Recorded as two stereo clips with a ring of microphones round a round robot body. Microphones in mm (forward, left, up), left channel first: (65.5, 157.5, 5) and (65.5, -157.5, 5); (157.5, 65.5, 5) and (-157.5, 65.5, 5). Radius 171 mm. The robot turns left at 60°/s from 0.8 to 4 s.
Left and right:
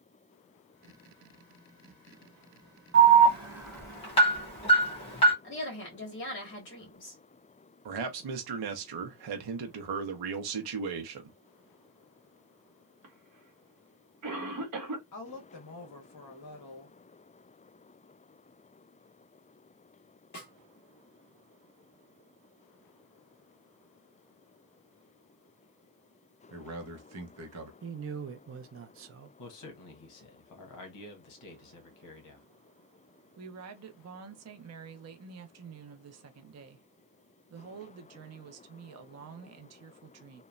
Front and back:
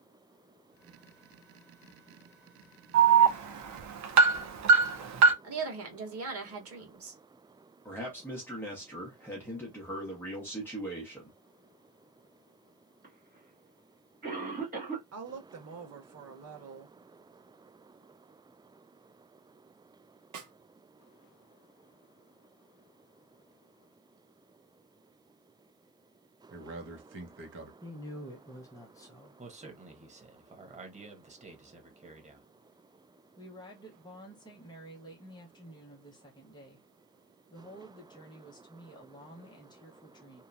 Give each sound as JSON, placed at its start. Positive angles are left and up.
{"t": 2.9, "sound": "an alarm", "azimuth_deg": -135, "distance_m": 0.7}
{"t": 5.4, "sound": "a woman speaking", "azimuth_deg": 140, "distance_m": 1.5}
{"t": 7.8, "sound": "a man speaking", "azimuth_deg": -85, "distance_m": 0.7}
{"t": 13.0, "sound": "a cough", "azimuth_deg": -115, "distance_m": 1.2}
{"t": 15.1, "sound": "a woman speaking", "azimuth_deg": 135, "distance_m": 1.2}
{"t": 20.3, "sound": "a snare drum", "azimuth_deg": 150, "distance_m": 0.9}
{"t": 26.5, "sound": "a man speaking", "azimuth_deg": -130, "distance_m": 0.7}
{"t": 27.8, "sound": "a man speaking", "azimuth_deg": -75, "distance_m": 0.5}
{"t": 29.4, "sound": "a man speaking", "azimuth_deg": 115, "distance_m": 1.0}
{"t": 33.4, "sound": "a woman speaking", "azimuth_deg": -75, "distance_m": 0.6}